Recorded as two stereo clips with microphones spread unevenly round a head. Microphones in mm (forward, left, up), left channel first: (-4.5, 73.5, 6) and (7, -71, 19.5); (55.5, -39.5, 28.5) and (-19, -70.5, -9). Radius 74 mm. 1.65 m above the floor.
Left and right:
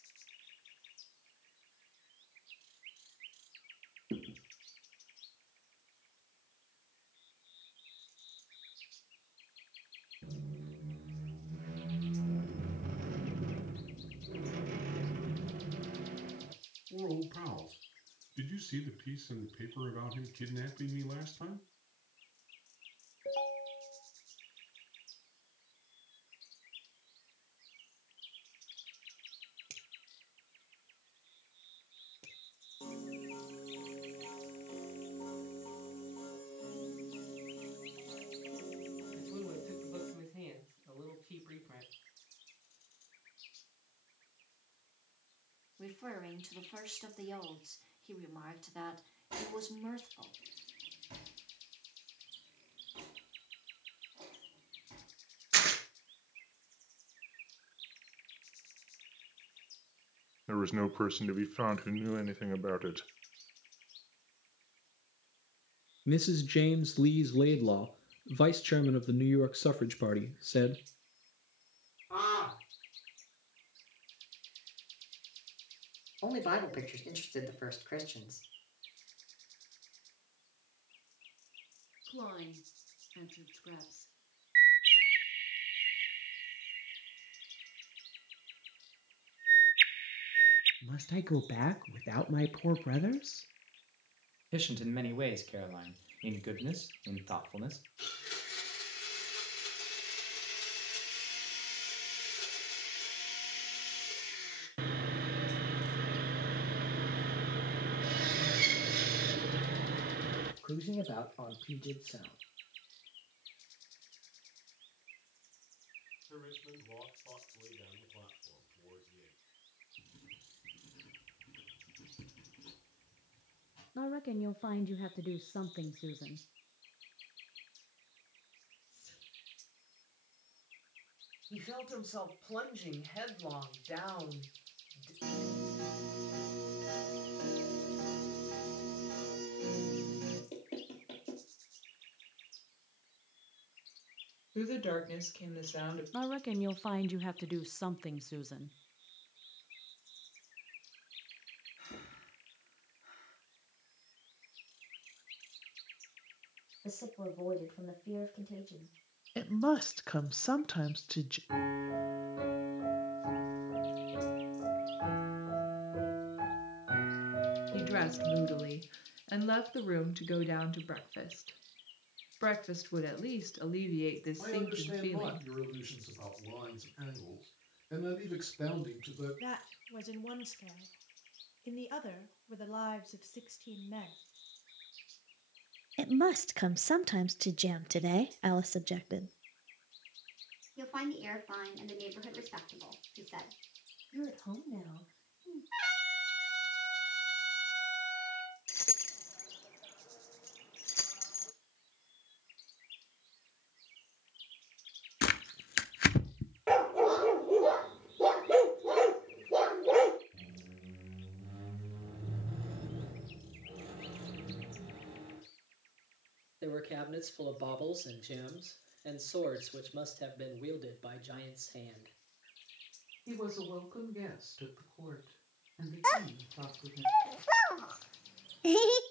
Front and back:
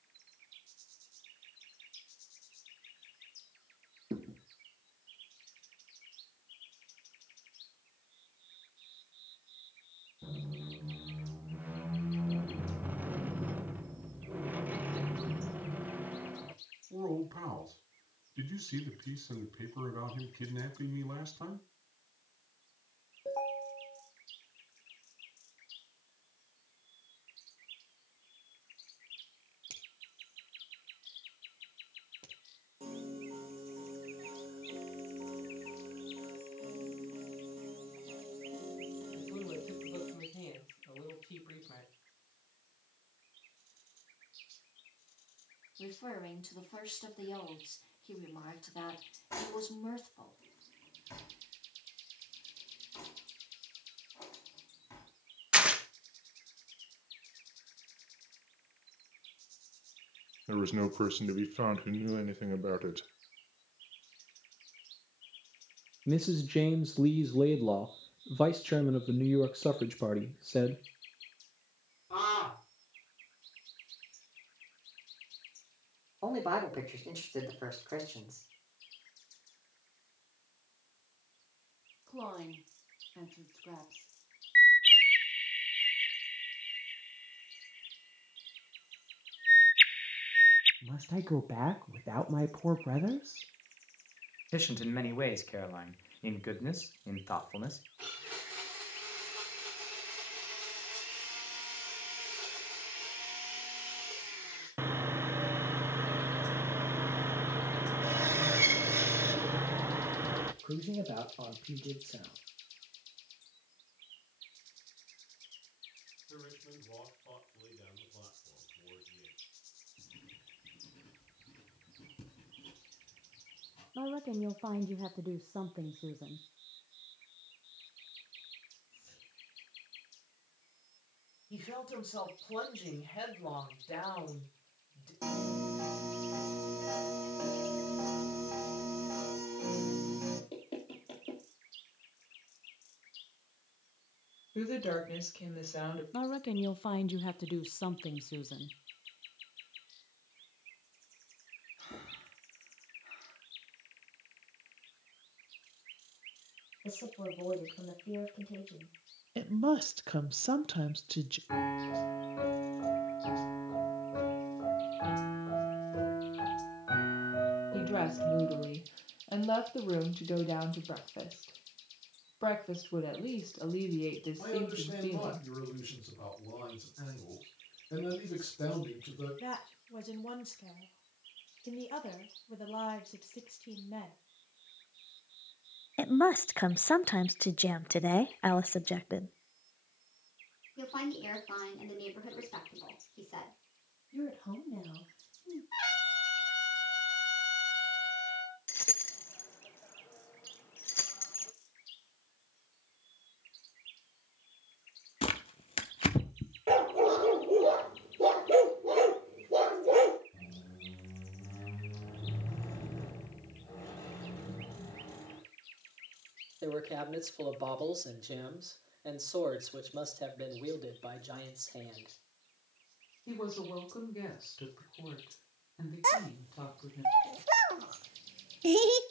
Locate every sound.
4.1 s a thud: 120° right, 1.7 m
10.2 s a squeak: 75° right, 1.1 m
16.9 s a man speaking: 135° right, 4 m
23.2 s a ringtone: 65° left, 3 m
29.7 s a finger snap: 130° right, 3 m
32.8 s a piano: 150° left, 3 m
39.1 s a man speaking: 5° right, 9 m
45.8 s a woman speaking: 5° left, 3.5 m
49.3 s cutlery clinking: 25° right, 6.5 m
55.5 s tearing paper: 75° right, 1.6 m
60.5 s a man speaking: 165° right, 0.9 m
66.1 s a man speaking: 110° left, 0.6 m
72.1 s a scream: 20° left, 4.5 m
76.2 s a man speaking: 130° left, 3.5 m
82.1 s a woman speaking: 110° left, 3 m
84.5 s a bird: 55° right, 0.7 m
90.8 s a woman speaking: 120° left, 0.7 m
94.5 s a man speaking: 35° right, 1.8 m
98.0 s a blender: 120° left, 4 m
104.8 s sawing: 85° right, 0.7 m
110.6 s a man speaking: 155° left, 1.6 m
116.3 s a man speaking: 15° left, 10 m
120.0 s writing: 40° left, 6.5 m
124.0 s a woman speaking: 130° left, 0.7 m
128.9 s whispering: 105° left, 3 m
131.5 s a woman speaking: 15° left, 7.5 m
135.2 s a piano: 100° right, 4 m
140.5 s knocking: 45° left, 4 m
144.6 s a woman speaking: 50° left, 4 m
146.1 s a woman speaking: 10° left, 0.6 m
151.8 s breathing: 55° left, 6 m
156.8 s a woman speaking: 25° left, 10 m
159.3 s a woman speaking: 175° right, 0.6 m
161.5 s a piano: 20° right, 9.5 m
167.7 s a woman speaking: 85° left, 1.7 m
174.4 s a man speaking: 10° left, 6.5 m
179.4 s a woman speaking: 50° left, 2.5 m
186.0 s a woman speaking: 40° right, 0.6 m
190.8 s a woman speaking: straight ahead, 8 m
194.1 s a woman speaking: 20° left, 8.5 m
195.7 s a trumpet: straight ahead, 5 m
198.7 s keys jangling: 20° left, 0.7 m
205.2 s tearing paper: 80° left, 0.7 m
206.7 s a dog barking: 165° right, 2 m
210.3 s a squeak: 30° right, 7 m
216.6 s a man speaking: 110° right, 3.5 m
223.3 s a woman speaking: 15° right, 5 m
226.0 s a child speaking: straight behind, 0.5 m